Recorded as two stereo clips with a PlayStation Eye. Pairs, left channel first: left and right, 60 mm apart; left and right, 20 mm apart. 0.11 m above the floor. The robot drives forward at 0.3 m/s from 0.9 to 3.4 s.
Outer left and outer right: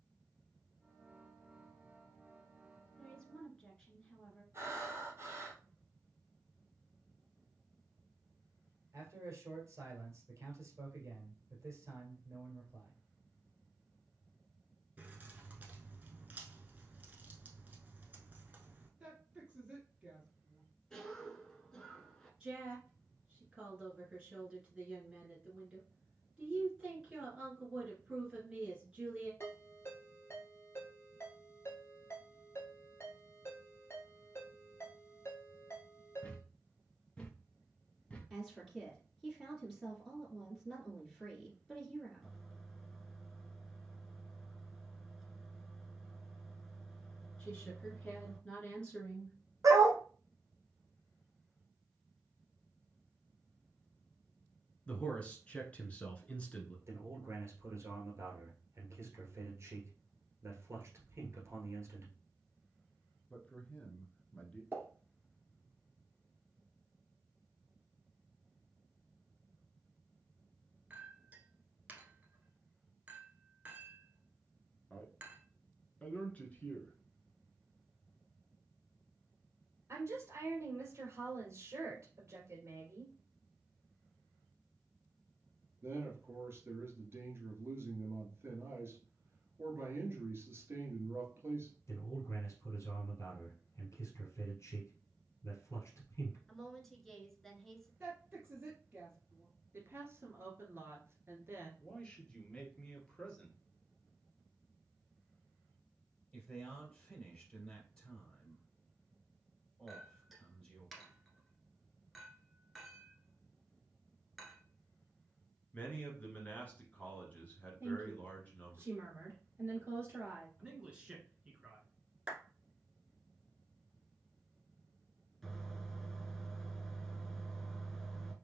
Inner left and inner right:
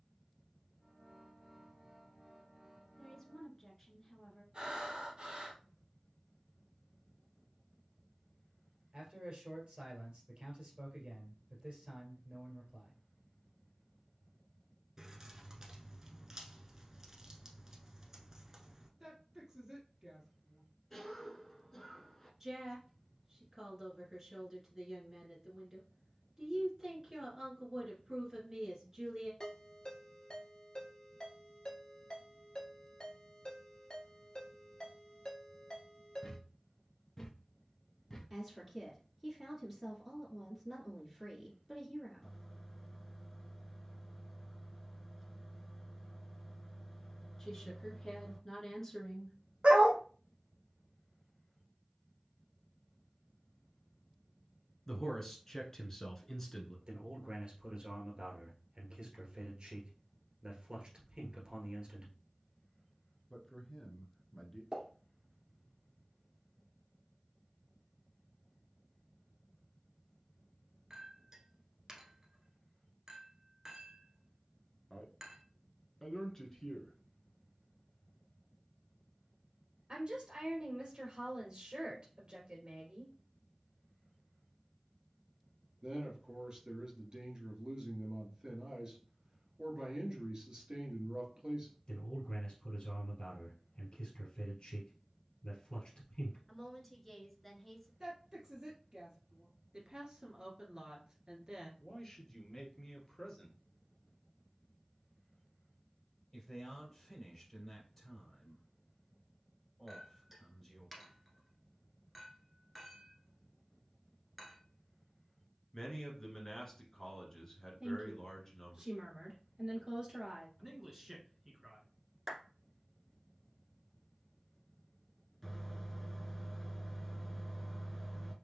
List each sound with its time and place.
3.0 s a woman speaking: 15° left (ahead or behind), 1.3 m
4.5 s breathing: 45° right (ahead or behind), 1.5 m
8.9 s a man speaking: 55° right (ahead or behind), 2 m
15.0 s keys jangling: 30° right (ahead or behind), 0.9 m
19.0 s a woman speaking: 15° right (ahead or behind), 1.6 m
20.9 s a cough: 10° left (ahead or behind), 1.1 m
22.4 s a woman speaking: 15° right (ahead or behind), 1.5 m
29.4 s a ringtone: 40° left (ahead or behind), 1.5 m
36.2 s a thud: 20° left (ahead or behind), 1.0 m
38.3 s a woman speaking: 5° left (ahead or behind), 2.0 m
42.2 s a microwave: 5° right (ahead or behind), 1.0 m
47.4 s a woman speaking: 15° left (ahead or behind), 1.2 m
49.6 s a dog barking: 70° right (ahead or behind), 1.2 m
54.9 s a man speaking: 20° left (ahead or behind), 1.2 m
56.9 s a man speaking: 50° right (ahead or behind), 1.7 m
63.3 s a man speaking: 20° left (ahead or behind), 1.2 m
64.7 s a pop: 35° right (ahead or behind), 2 m
70.9 s a clink: 25° right (ahead or behind), 0.9 m
74.9 s a man speaking: 25° left (ahead or behind), 1.3 m
79.9 s a woman speaking: 50° right (ahead or behind), 2 m
85.8 s a man speaking: 45° right (ahead or behind), 1.7 m
91.9 s a man speaking: 50° left (ahead or behind), 2.5 m
96.5 s a woman speaking: 5° left (ahead or behind), 1.1 m
98.0 s a woman speaking: 25° right (ahead or behind), 1.4 m
99.7 s a woman speaking: 40° right (ahead or behind), 1.5 m
101.8 s a man speaking: 15° left (ahead or behind), 1.5 m
106.3 s a man speaking: 10° left (ahead or behind), 2.5 m
109.9 s a clink: centre (ahead or behind), 1.1 m
115.7 s a man speaking: 25° left (ahead or behind), 1.6 m
117.8 s a woman speaking: 40° right (ahead or behind), 2 m
120.6 s a man speaking: 15° right (ahead or behind), 1.6 m
122.3 s a clap: 15° right (ahead or behind), 1.1 m
125.4 s a microwave: 5° left (ahead or behind), 0.9 m